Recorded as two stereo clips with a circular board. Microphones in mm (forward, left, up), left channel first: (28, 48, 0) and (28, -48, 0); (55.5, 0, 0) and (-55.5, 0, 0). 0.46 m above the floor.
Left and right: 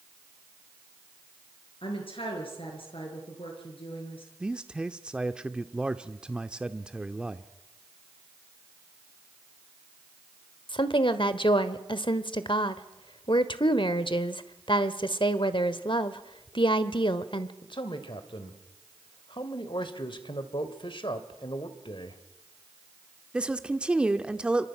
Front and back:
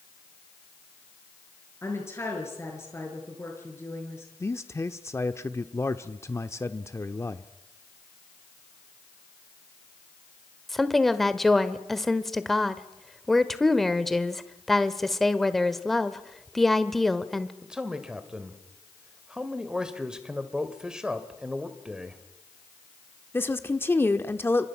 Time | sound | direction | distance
1.8 | a woman speaking | 65° left | 6.5 m
4.4 | a man speaking | 25° right | 0.8 m
10.7 | a woman speaking | 90° left | 1.3 m
17.6 | a man speaking | 100° left | 2 m
23.3 | a woman speaking | 30° right | 1.2 m